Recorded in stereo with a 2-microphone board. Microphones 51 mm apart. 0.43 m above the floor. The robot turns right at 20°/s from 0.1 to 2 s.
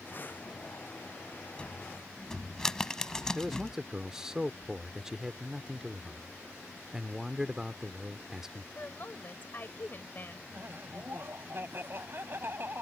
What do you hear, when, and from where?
1.6 s a cupboard door: 20° left (ahead or behind); by 3.7 s 10° left (ahead or behind)
3.4 s a man speaking: 10° right (ahead or behind)
8.8 s a woman speaking: 45° left (ahead or behind)
10.5 s laughter: 45° right (ahead or behind)